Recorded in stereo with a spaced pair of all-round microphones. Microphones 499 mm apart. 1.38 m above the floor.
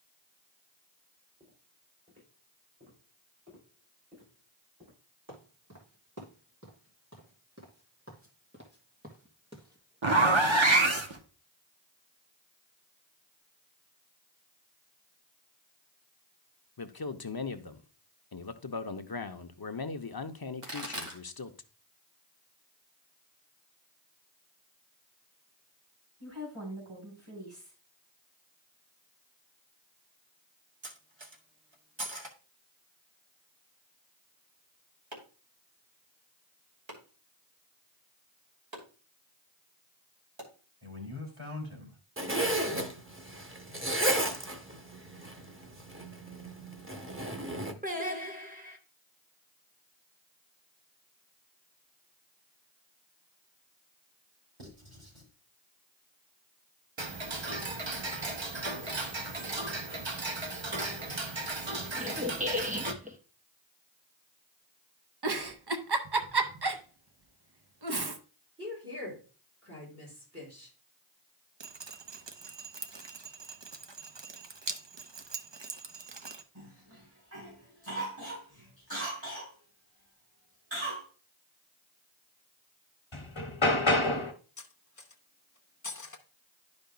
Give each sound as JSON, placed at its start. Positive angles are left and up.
{"t": 1.4, "sound": "footsteps", "side_deg": -20, "distance_m": 4.5}
{"t": 5.3, "sound": "footsteps", "side_deg": -40, "distance_m": 4.0}
{"t": 10.0, "sound": "a zipper", "side_deg": -65, "distance_m": 1.0}
{"t": 16.8, "sound": "a man speaking", "side_deg": 45, "distance_m": 0.6}
{"t": 20.6, "sound": "a pop", "side_deg": -75, "distance_m": 2.0}
{"t": 26.2, "sound": "a woman speaking", "side_deg": -60, "distance_m": 4.0}
{"t": 30.8, "sound": "cutlery clinking", "side_deg": -60, "distance_m": 1.2}
{"t": 35.1, "sound": "chopping", "side_deg": -60, "distance_m": 2.0}
{"t": 40.8, "sound": "a man speaking", "side_deg": -70, "distance_m": 2.5}
{"t": 42.2, "sound": "a zipper", "side_deg": -25, "distance_m": 0.8}
{"t": 47.8, "sound": "singing", "side_deg": -15, "distance_m": 0.9}
{"t": 54.6, "sound": "writing", "side_deg": -70, "distance_m": 3.5}
{"t": 57.0, "sound": "ticking", "side_deg": -65, "distance_m": 0.9}
{"t": 61.9, "sound": "a squeak", "side_deg": -15, "distance_m": 0.8}
{"t": 65.2, "sound": "a giggle", "side_deg": -50, "distance_m": 0.7}
{"t": 68.6, "sound": "a woman speaking", "side_deg": -25, "distance_m": 6.0}
{"t": 71.6, "sound": "dripping", "side_deg": -60, "distance_m": 0.7}
{"t": 76.5, "sound": "a cough", "side_deg": -25, "distance_m": 5.0}
{"t": 83.1, "sound": "hammering", "side_deg": 65, "distance_m": 1.5}
{"t": 84.6, "sound": "cutlery clinking", "side_deg": 35, "distance_m": 0.8}